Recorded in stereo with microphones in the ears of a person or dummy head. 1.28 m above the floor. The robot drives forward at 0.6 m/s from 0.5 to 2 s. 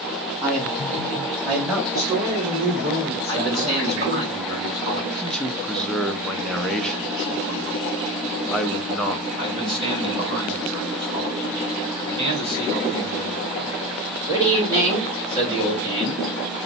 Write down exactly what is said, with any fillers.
I I'm not destroying a new room. I've been standing behind you during this whole. To preserve my narration, I would not. I've been standing behind you during this whole. Began to see opening. Good evening, said the old dame.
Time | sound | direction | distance
0.4 | a man speaking | 20° right (ahead or behind) | 1.7 m
1.9 | a woman speaking | 15° right (ahead or behind) | 2.5 m
3.3 | a man speaking | 35° right (ahead or behind) | 1.8 m
5.2 | a man speaking | 5° left (ahead or behind) | 0.5 m
9.4 | a man speaking | 30° right (ahead or behind) | 2 m
14.3 | a man speaking | 20° right (ahead or behind) | 2 m